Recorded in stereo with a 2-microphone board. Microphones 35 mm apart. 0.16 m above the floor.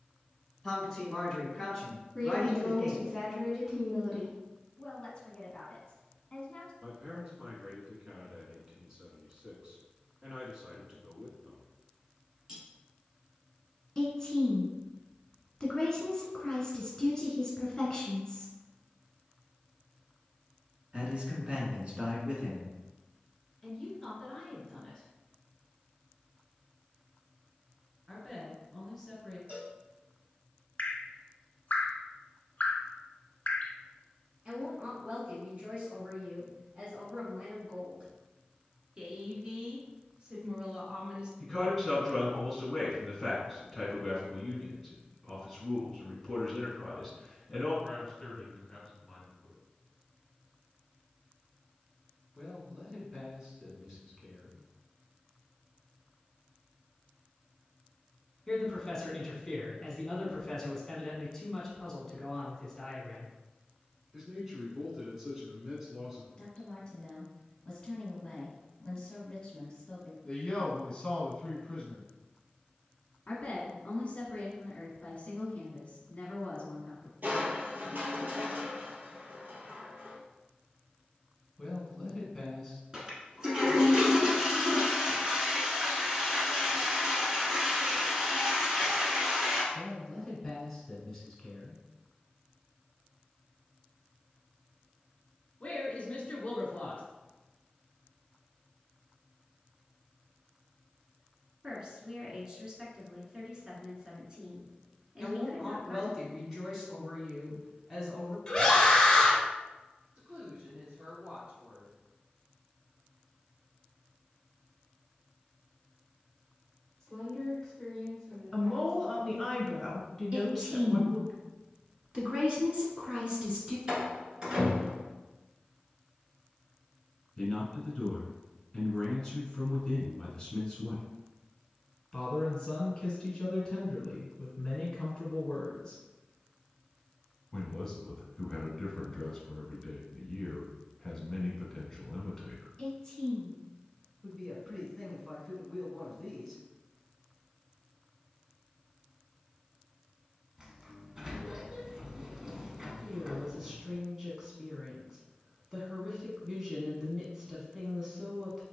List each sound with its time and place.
0.6 s a man speaking: 5° right (ahead or behind), 1.7 m; by 3.0 s centre (ahead or behind), 1.8 m
2.1 s a woman speaking: 5° right (ahead or behind), 1.2 m
4.8 s a woman speaking: 30° left (ahead or behind), 1.1 m
6.8 s a man speaking: 25° right (ahead or behind), 1.2 m
12.5 s cutlery clinking: 25° right (ahead or behind), 0.9 m
13.9 s a woman speaking: 10° left (ahead or behind), 1.2 m
20.9 s a man speaking: 35° right (ahead or behind), 1.5 m
23.6 s a woman speaking: 5° right (ahead or behind), 1.5 m
28.1 s a woman speaking: 10° right (ahead or behind), 1.8 m
29.5 s a cowbell: 45° right (ahead or behind), 1.3 m
30.8 s dripping: 50° left (ahead or behind), 0.6 m
34.5 s a woman speaking: 35° right (ahead or behind), 1.3 m
39.0 s a woman speaking: 25° right (ahead or behind), 1.6 m
41.4 s a man speaking: 10° right (ahead or behind), 1.8 m
47.8 s a man speaking: 5° right (ahead or behind), 1.8 m
52.4 s a man speaking: 15° right (ahead or behind), 1.8 m
58.5 s a man speaking: 15° left (ahead or behind), 1.1 m
64.1 s a man speaking: 10° right (ahead or behind), 1.4 m
66.4 s a woman speaking: 20° left (ahead or behind), 1.2 m
70.2 s a man speaking: 25° left (ahead or behind), 1.1 m
73.3 s a woman speaking: 30° left (ahead or behind), 1.3 m
77.2 s crushing: 60° right (ahead or behind), 1.1 m
81.6 s a man speaking: centre (ahead or behind), 1.3 m
82.9 s a toilet flushing: 20° right (ahead or behind), 1.1 m
89.7 s a man speaking: 5° left (ahead or behind), 1.6 m
95.6 s a woman speaking: 30° left (ahead or behind), 1.3 m
101.6 s a woman speaking: 25° right (ahead or behind), 1.5 m
105.2 s a woman speaking: 20° right (ahead or behind), 1.7 m
108.5 s a scream: 20° left (ahead or behind), 1.1 m
110.2 s a woman speaking: 50° right (ahead or behind), 1.9 m
117.0 s a woman speaking: 5° left (ahead or behind), 1.6 m
118.5 s a woman speaking: 10° right (ahead or behind), 1.3 m
120.3 s a woman speaking: 35° right (ahead or behind), 1.7 m
123.9 s a door slam: 30° right (ahead or behind), 1.8 m
127.4 s a man speaking: 20° left (ahead or behind), 1.8 m
132.1 s a man speaking: 25° left (ahead or behind), 1.9 m
137.5 s a man speaking: 10° left (ahead or behind), 1.2 m
142.8 s a woman speaking: 20° left (ahead or behind), 1.6 m
144.2 s a man speaking: 5° right (ahead or behind), 1.3 m
150.6 s a sliding door: 20° right (ahead or behind), 0.5 m
153.0 s a woman speaking: 15° right (ahead or behind), 1.0 m